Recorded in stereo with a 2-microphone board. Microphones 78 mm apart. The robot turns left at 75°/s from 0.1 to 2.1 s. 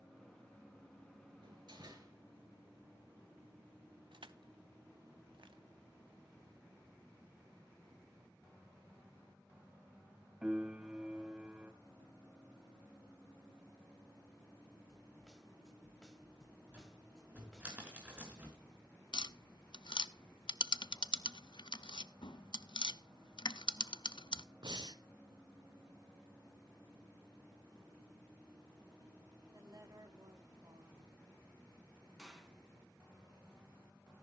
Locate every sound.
1.4 s a door slam: 85° right, 4 m; by 2.1 s 140° right, 4 m
4.1 s crushing: 80° right, 0.8 m
10.4 s a piano: 10° right (ahead or behind), 1.7 m
14.9 s a snare drum: 5° left (ahead or behind), 1.8 m
16.7 s a cupboard door: 20° right (ahead or behind), 6.5 m
19.1 s tapping: 75° left (ahead or behind), 0.5 m
24.6 s breathing: 65° right (ahead or behind), 0.8 m
29.5 s a woman speaking: 50° right (ahead or behind), 4 m
32.2 s a gunshot: centre (ahead or behind), 3 m